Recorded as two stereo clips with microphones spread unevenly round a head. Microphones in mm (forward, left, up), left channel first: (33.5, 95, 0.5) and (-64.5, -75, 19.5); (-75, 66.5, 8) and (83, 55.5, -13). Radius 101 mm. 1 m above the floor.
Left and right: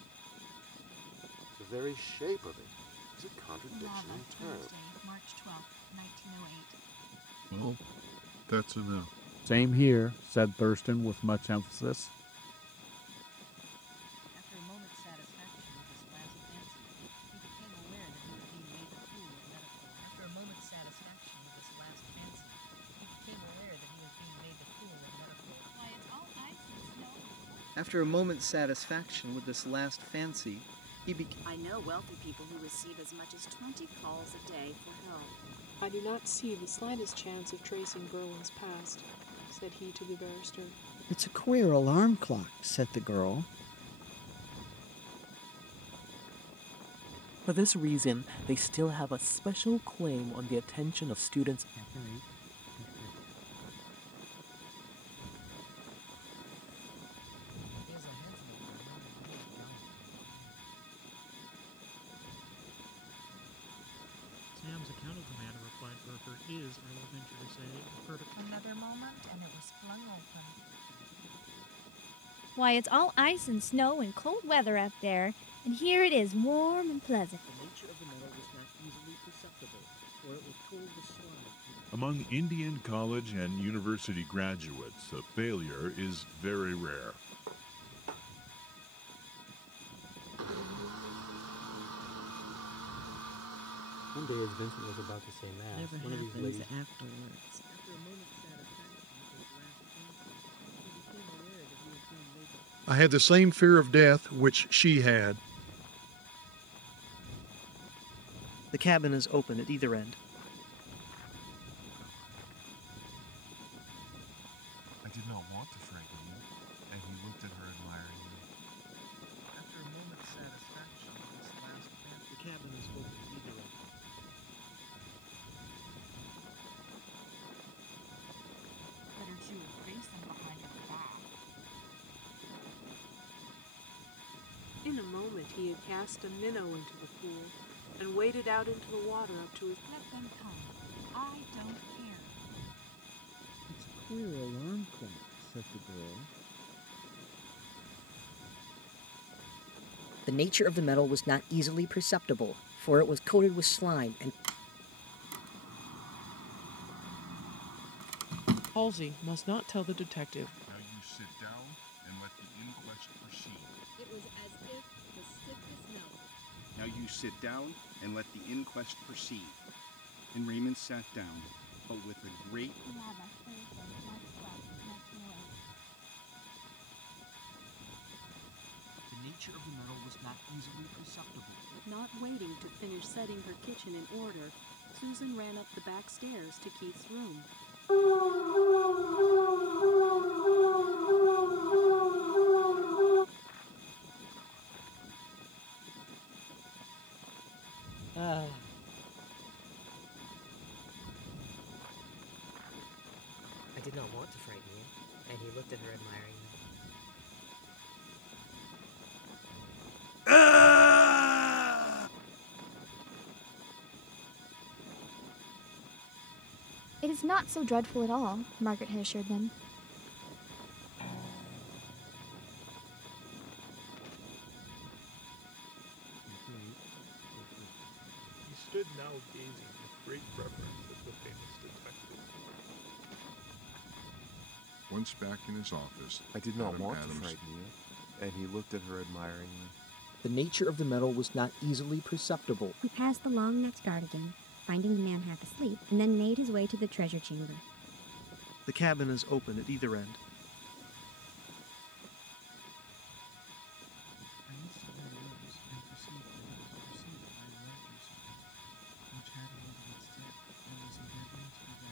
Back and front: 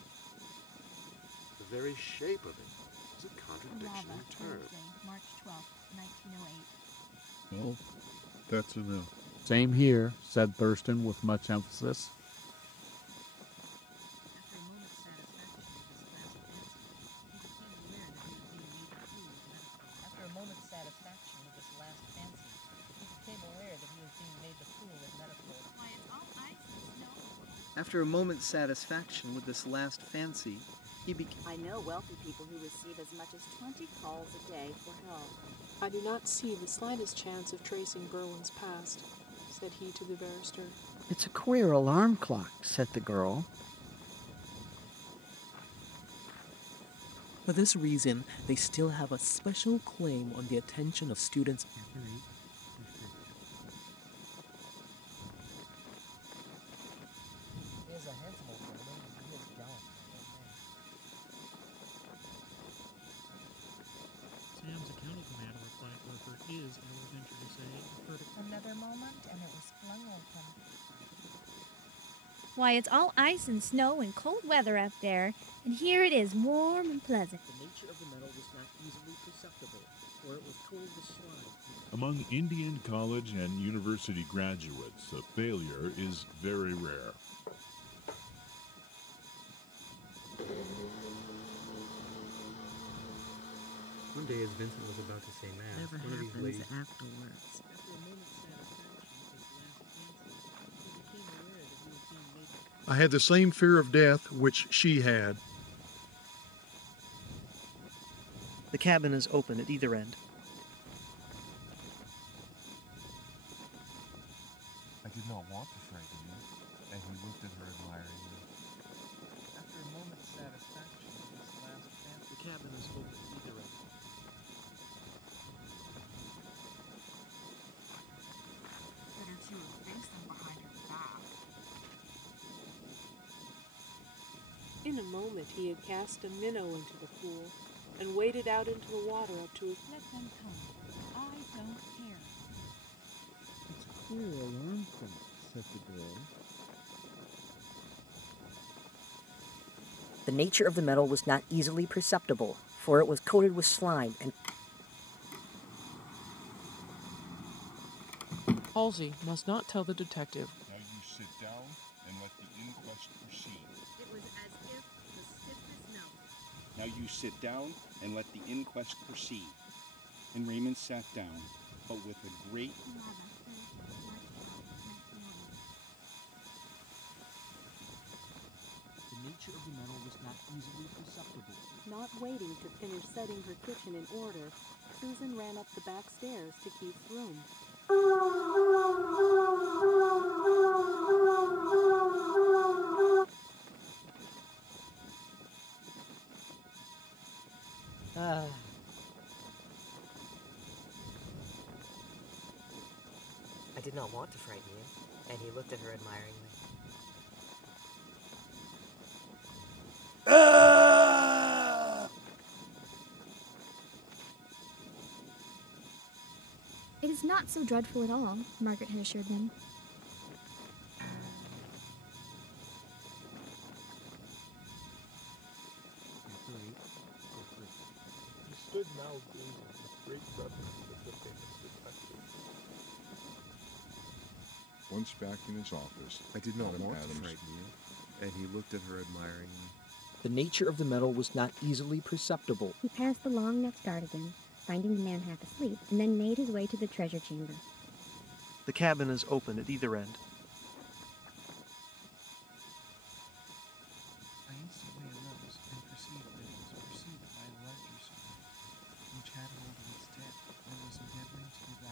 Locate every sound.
1.6 s a man speaking: 170° left
3.7 s a woman speaking: 100° right
7.5 s a man speaking: 130° right
9.5 s a man speaking: 110° left
14.3 s a man speaking: 30° right
20.0 s a man speaking: 95° right
25.7 s a woman speaking: straight behind
27.8 s a man speaking: 160° right
31.4 s a woman speaking: 85° right
35.8 s a woman speaking: 115° left
41.1 s a man speaking: 65° left
47.5 s a woman speaking: 155° left
51.8 s a man speaking: 20° right
57.9 s a man speaking: 65° left
64.5 s a man speaking: 145° left
68.4 s a woman speaking: 135° right
72.6 s a woman speaking: 15° left
77.5 s a man speaking: 120° left
81.9 s a man speaking: 140° left
87.5 s dishes clattering: 140° right
90.4 s a blender: 125° right
94.1 s a man speaking: 10° right
95.7 s a woman speaking: 175° right
97.7 s a man speaking: 140° left
102.9 s a man speaking: 155° right
108.7 s a man speaking: 15° left
115.0 s a man speaking: 105° right
119.5 s a man speaking: 90° right
122.3 s a man speaking: 120° left
129.2 s a woman speaking: 175° right
134.8 s a woman speaking: 40° left
139.9 s a woman speaking: 120° right
143.7 s a man speaking: 135° left
150.3 s a man speaking: 95° left
154.4 s a sliding door: 105° right
158.8 s a woman speaking: 110° left
160.7 s a man speaking: 40° left
164.0 s a woman speaking: 5° right
166.8 s a man speaking: 35° left
172.8 s a woman speaking: 15° right
179.1 s a man speaking: 115° right
181.8 s a woman speaking: 85° right
187.9 s an alarm: 90° left
198.2 s laughter: 110° left
203.8 s a man speaking: 100° left
210.3 s a shout: 55° left
217.0 s a woman speaking: 30° right
221.0 s a piano: 5° right
226.3 s a man speaking: 90° left
228.5 s a man speaking: 70° right
234.9 s a man speaking: 125° right
236.3 s a man speaking: 40° right
240.2 s a man speaking: 120° left
242.8 s a woman speaking: 100° right
248.7 s a man speaking: 75° left
254.5 s a man speaking: 90° left